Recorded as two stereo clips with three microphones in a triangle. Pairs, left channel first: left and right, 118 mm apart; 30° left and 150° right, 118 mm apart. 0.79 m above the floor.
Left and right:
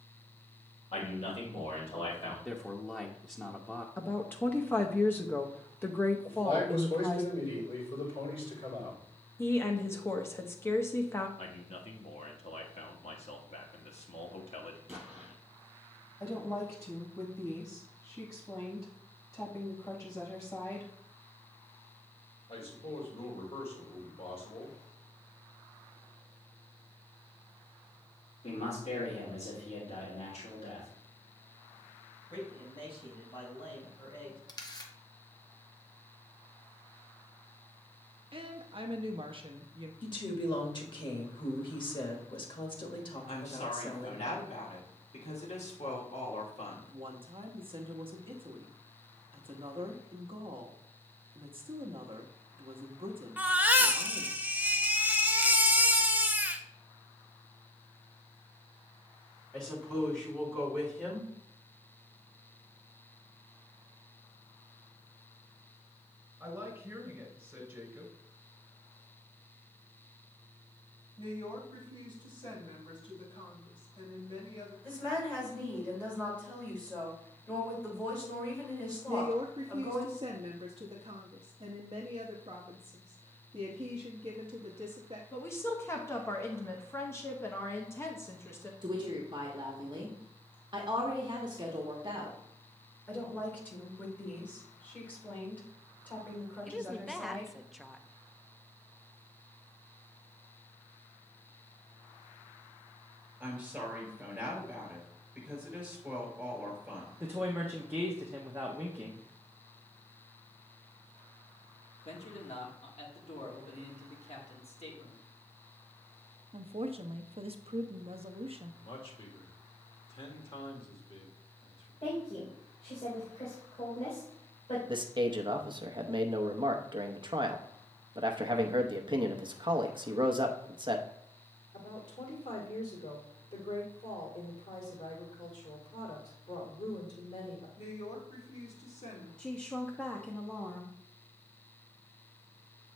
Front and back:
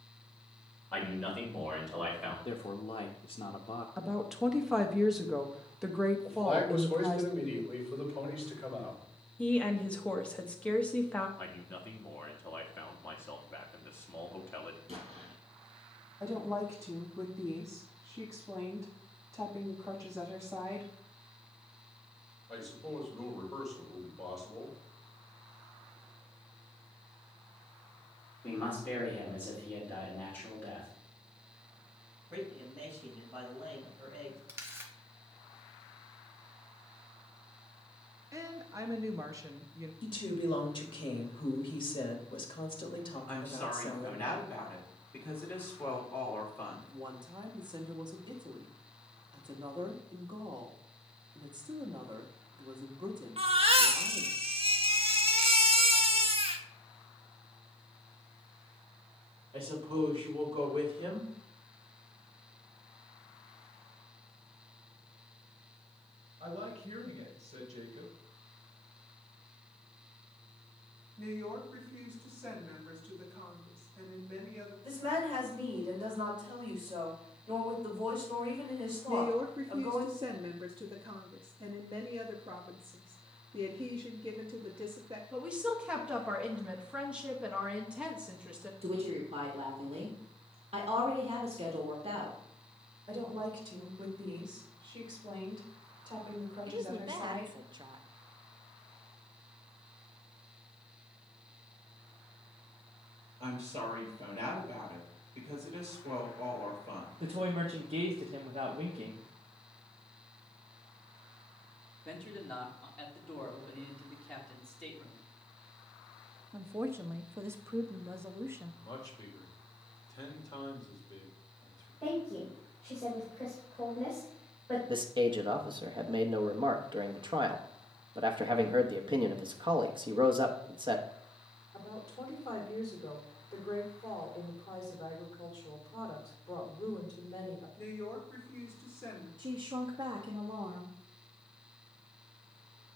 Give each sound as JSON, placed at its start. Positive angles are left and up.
{"t": 0.9, "sound": "a man speaking", "azimuth_deg": 110, "distance_m": 2.5}
{"t": 2.5, "sound": "a man speaking", "azimuth_deg": 15, "distance_m": 0.6}
{"t": 4.0, "sound": "a woman speaking", "azimuth_deg": 130, "distance_m": 0.7}
{"t": 6.2, "sound": "a man speaking", "azimuth_deg": 130, "distance_m": 4.0}
{"t": 9.4, "sound": "a woman speaking", "azimuth_deg": 90, "distance_m": 0.8}
{"t": 11.4, "sound": "a man speaking", "azimuth_deg": 100, "distance_m": 1.4}
{"t": 14.9, "sound": "an explosion", "azimuth_deg": -175, "distance_m": 4.0}
{"t": 16.2, "sound": "a woman speaking", "azimuth_deg": 145, "distance_m": 4.0}
{"t": 22.5, "sound": "a man speaking", "azimuth_deg": 120, "distance_m": 3.0}
{"t": 28.4, "sound": "a man speaking", "azimuth_deg": 105, "distance_m": 2.5}
{"t": 32.3, "sound": "a man speaking", "azimuth_deg": 135, "distance_m": 3.5}
{"t": 34.5, "sound": "a camera shutter", "azimuth_deg": 145, "distance_m": 0.8}
{"t": 38.3, "sound": "a woman speaking", "azimuth_deg": -100, "distance_m": 0.8}
{"t": 40.0, "sound": "a woman speaking", "azimuth_deg": 60, "distance_m": 1.4}
{"t": 43.3, "sound": "a woman speaking", "azimuth_deg": 105, "distance_m": 2.0}
{"t": 46.8, "sound": "a woman speaking", "azimuth_deg": -110, "distance_m": 1.1}
{"t": 53.4, "sound": "a baby crying", "azimuth_deg": -165, "distance_m": 0.7}
{"t": 59.5, "sound": "a woman speaking", "azimuth_deg": 170, "distance_m": 3.0}
{"t": 66.4, "sound": "a woman speaking", "azimuth_deg": -165, "distance_m": 3.0}
{"t": 71.2, "sound": "a woman speaking", "azimuth_deg": 135, "distance_m": 3.5}
{"t": 74.8, "sound": "a woman speaking", "azimuth_deg": 165, "distance_m": 3.5}
{"t": 79.1, "sound": "a woman speaking", "azimuth_deg": -120, "distance_m": 1.0}
{"t": 85.3, "sound": "a woman speaking", "azimuth_deg": 140, "distance_m": 0.9}
{"t": 88.8, "sound": "a woman speaking", "azimuth_deg": -135, "distance_m": 1.3}
{"t": 93.1, "sound": "a woman speaking", "azimuth_deg": 165, "distance_m": 3.0}
{"t": 96.7, "sound": "a woman speaking", "azimuth_deg": 180, "distance_m": 0.6}
{"t": 103.4, "sound": "a woman speaking", "azimuth_deg": -170, "distance_m": 4.0}
{"t": 107.2, "sound": "a woman speaking", "azimuth_deg": -160, "distance_m": 0.9}
{"t": 112.0, "sound": "a man speaking", "azimuth_deg": 110, "distance_m": 1.7}
{"t": 116.5, "sound": "a woman speaking", "azimuth_deg": -85, "distance_m": 0.6}
{"t": 118.8, "sound": "a man speaking", "azimuth_deg": 75, "distance_m": 1.6}
{"t": 122.0, "sound": "a woman speaking", "azimuth_deg": 130, "distance_m": 3.0}
{"t": 124.9, "sound": "a man speaking", "azimuth_deg": -120, "distance_m": 0.8}
{"t": 131.7, "sound": "a woman speaking", "azimuth_deg": 85, "distance_m": 2.5}
{"t": 137.8, "sound": "a woman speaking", "azimuth_deg": 100, "distance_m": 2.5}
{"t": 139.4, "sound": "a woman speaking", "azimuth_deg": 170, "distance_m": 0.7}